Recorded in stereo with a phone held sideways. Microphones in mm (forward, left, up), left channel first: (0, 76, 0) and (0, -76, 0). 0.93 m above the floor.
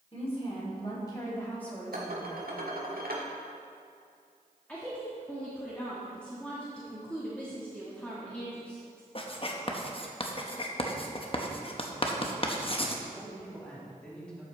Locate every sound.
0.1 s a woman speaking: 40° left (ahead or behind), 3.5 m; by 2.5 s 20° right (ahead or behind), 2.5 m
1.9 s dishes clattering: 85° right, 1.5 m
4.7 s a woman speaking: 10° left (ahead or behind), 1.5 m
9.2 s writing: 40° left (ahead or behind), 0.9 m
13.1 s a man speaking: 5° left (ahead or behind), 2.5 m